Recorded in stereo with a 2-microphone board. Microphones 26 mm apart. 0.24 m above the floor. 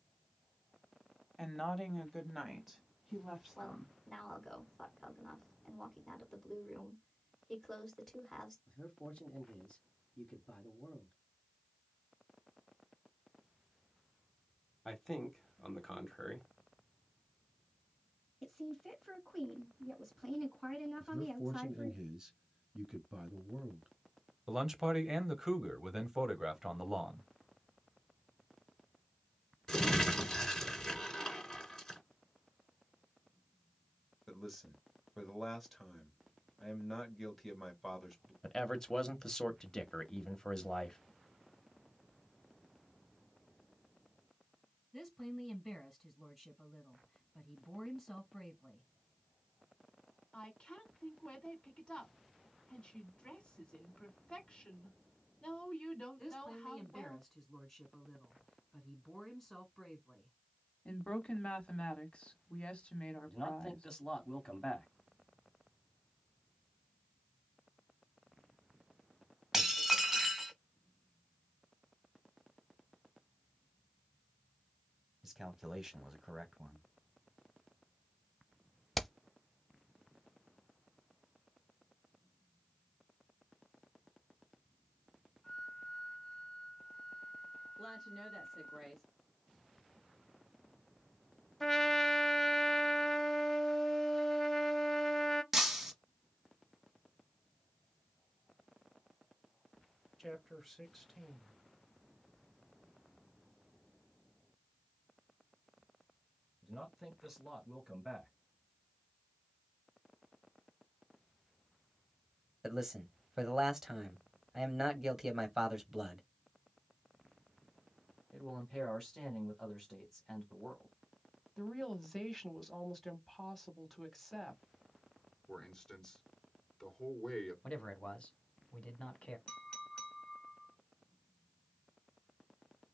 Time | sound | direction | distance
1.4 | a woman speaking | 15° left (ahead or behind) | 1.1 m
3.5 | a woman speaking | 10° left (ahead or behind) | 3 m
8.7 | a man speaking | 30° left (ahead or behind) | 1.8 m
14.8 | a man speaking | 10° left (ahead or behind) | 1.1 m
18.4 | a woman speaking | centre (ahead or behind) | 2.5 m
21.0 | a man speaking | 25° right (ahead or behind) | 1.2 m
24.5 | a man speaking | 20° right (ahead or behind) | 1.0 m
29.7 | crumpling | 15° left (ahead or behind) | 2.5 m
34.3 | a man speaking | centre (ahead or behind) | 1.7 m
38.4 | a man speaking | 20° left (ahead or behind) | 1.0 m
44.9 | a woman speaking | 5° right (ahead or behind) | 3 m
50.3 | a woman speaking | 30° left (ahead or behind) | 1.9 m
56.2 | a woman speaking | 10° left (ahead or behind) | 3 m
60.9 | a woman speaking | 50° left (ahead or behind) | 1.3 m
63.3 | a man speaking | 25° left (ahead or behind) | 1.8 m
69.5 | dishes clattering | 15° right (ahead or behind) | 1.4 m
75.2 | a man speaking | 15° right (ahead or behind) | 1.4 m
79.0 | hammering | 5° left (ahead or behind) | 0.6 m
85.4 | a flute | 30° left (ahead or behind) | 1.7 m
87.8 | a woman speaking | centre (ahead or behind) | 2.5 m
91.6 | a trumpet | 10° left (ahead or behind) | 0.8 m
95.5 | breaking glass | 10° right (ahead or behind) | 1.4 m
100.2 | a man speaking | centre (ahead or behind) | 1.5 m
106.6 | a man speaking | 10° right (ahead or behind) | 3 m
112.6 | a man speaking | 15° right (ahead or behind) | 1.2 m
118.3 | a man speaking | 5° left (ahead or behind) | 1.5 m
121.6 | a woman speaking | 10° left (ahead or behind) | 1.4 m
125.5 | a man speaking | 20° left (ahead or behind) | 2.5 m
127.6 | a man speaking | 45° left (ahead or behind) | 1.6 m
129.5 | a clink | 30° left (ahead or behind) | 0.9 m